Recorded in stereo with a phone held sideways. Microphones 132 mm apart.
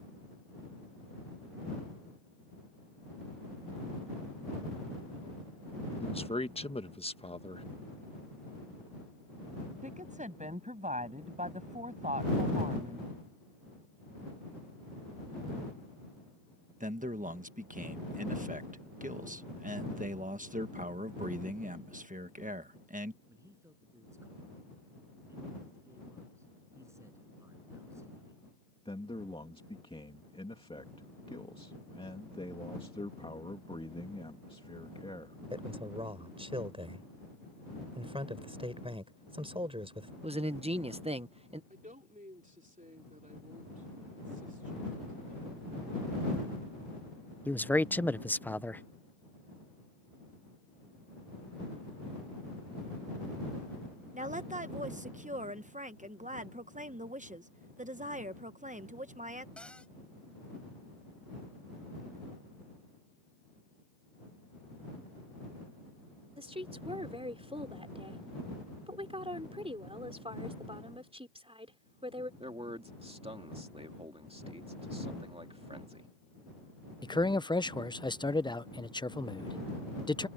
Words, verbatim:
He was very timid of his father. Tickets had been provided by the Forethought for Harmony. Then their lungs became, in effect, gills, and they lost their power of breathing atmospheric air, and when he felt the dude's cough, he said five thousand. Then their lungs became, in effect, gills, and they lost their power of breathing atmospheric air. It was a raw, chill day. In front of the state bank, some soldiers with... It was an ingenious thing, and... I don't mean to say that I won't assist you. He was very timid of his father. Now let thy voice secure and frank and glad proclaim the wishes, the desire proclaim to which my... An- The streets were very full that day, but we got on pretty well as far as the bottom of Cheapside, where they were... Their words stung the slave-holding states into something like frenzy. Securing a fresh horse, I started out in a cheerful mood. Deter-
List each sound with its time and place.
6.0 s a man speaking: 45° left (ahead or behind)
9.8 s a woman speaking: 70° right (ahead or behind)
16.8 s a man speaking: 85° right
23.3 s a man speaking: 20° right (ahead or behind)
28.9 s a man speaking: 45° left (ahead or behind)
35.5 s a man speaking: 45° right (ahead or behind)
40.2 s a man speaking: 50° right (ahead or behind)
41.7 s a woman speaking: 85° right
47.5 s a man speaking: 15° left (ahead or behind)
54.1 s a woman speaking: 70° right (ahead or behind)
59.6 s a cupboard door: 10° left (ahead or behind)
66.4 s a woman speaking: 45° right (ahead or behind)
72.4 s a man speaking: 50° right (ahead or behind)
77.0 s a man speaking: 35° left (ahead or behind)